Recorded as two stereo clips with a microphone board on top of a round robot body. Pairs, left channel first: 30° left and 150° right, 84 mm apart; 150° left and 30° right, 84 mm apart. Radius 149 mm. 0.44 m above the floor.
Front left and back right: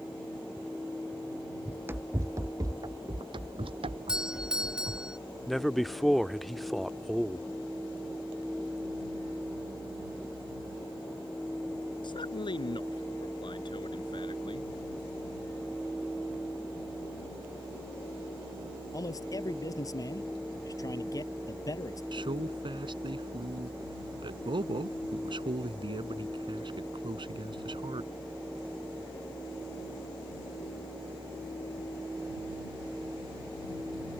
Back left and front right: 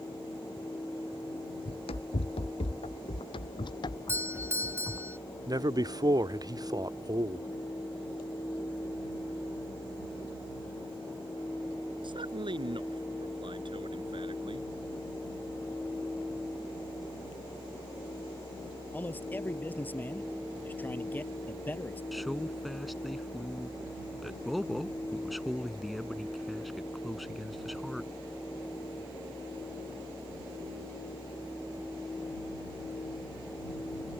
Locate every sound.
1.6 s running footsteps: 140° left; by 5.1 s 145° right
4.1 s a doorbell: 75° right
5.5 s a man speaking: 60° right
12.0 s a man speaking: straight ahead
18.9 s a man speaking: 80° left
22.1 s a man speaking: 120° right